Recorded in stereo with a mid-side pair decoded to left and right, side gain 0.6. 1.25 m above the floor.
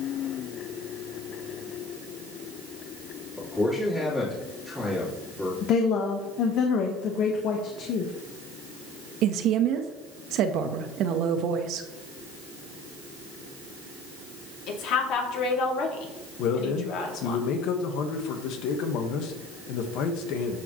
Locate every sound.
3.4 s a man speaking: 20° left, 2.5 m
5.6 s a woman speaking: 60° left, 1.2 m
9.2 s a woman speaking: 60° right, 1.1 m
14.7 s a woman speaking: 65° left, 2.5 m
16.4 s a man speaking: 70° left, 1.3 m